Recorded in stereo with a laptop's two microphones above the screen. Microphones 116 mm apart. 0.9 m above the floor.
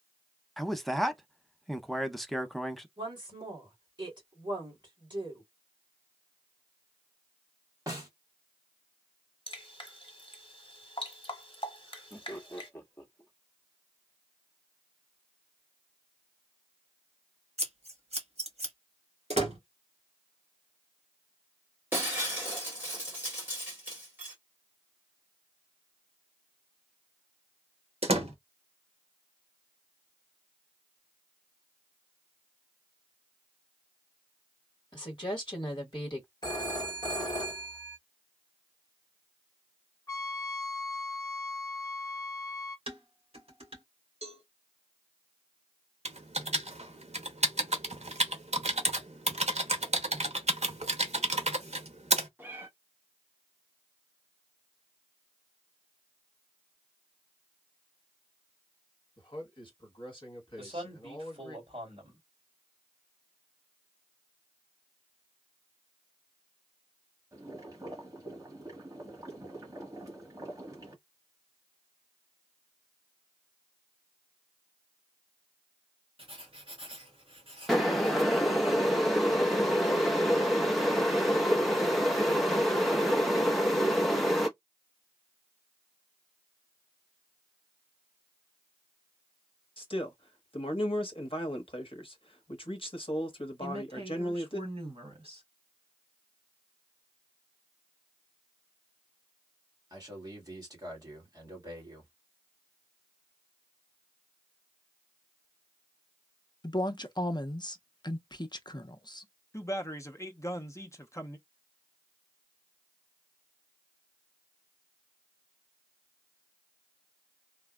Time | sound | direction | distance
0.6 | a man speaking | centre (ahead or behind) | 0.7 m
3.0 | a woman speaking | 40° right (ahead or behind) | 1.9 m
7.9 | a snare drum | 30° right (ahead or behind) | 1.6 m
9.5 | dripping | 50° left (ahead or behind) | 0.9 m
12.1 | laughter | 20° left (ahead or behind) | 0.9 m
17.6 | scissors | 75° right (ahead or behind) | 1.1 m
19.3 | a door slam | 75° right (ahead or behind) | 2 m
21.9 | breaking glass | 20° right (ahead or behind) | 1.2 m
28.0 | a door slam | 70° right (ahead or behind) | 0.9 m
34.9 | a woman speaking | 45° left (ahead or behind) | 1.1 m
36.4 | a phone ringing | 40° left (ahead or behind) | 0.6 m
40.1 | a trumpet | 30° left (ahead or behind) | 0.5 m
42.9 | dishes clattering | 60° right (ahead or behind) | 1.5 m
44.2 | a cowbell | 70° right (ahead or behind) | 0.8 m
46.0 | typing on a keyboard | 80° right | 0.7 m
52.4 | a cat meowing | 20° right (ahead or behind) | 0.7 m
59.2 | a man speaking | 50° left (ahead or behind) | 1.2 m
60.6 | a man speaking | 55° right (ahead or behind) | 2.0 m
67.3 | boiling | 30° right (ahead or behind) | 1.1 m
76.2 | writing | 55° right (ahead or behind) | 1.8 m
77.7 | boiling | centre (ahead or behind) | 0.5 m
89.8 | a man speaking | 55° left (ahead or behind) | 0.9 m
93.6 | a woman speaking | 60° right (ahead or behind) | 1.6 m
99.9 | a man speaking | 35° right (ahead or behind) | 1.5 m
106.6 | a woman speaking | 40° left (ahead or behind) | 0.5 m
109.5 | a man speaking | 25° left (ahead or behind) | 0.5 m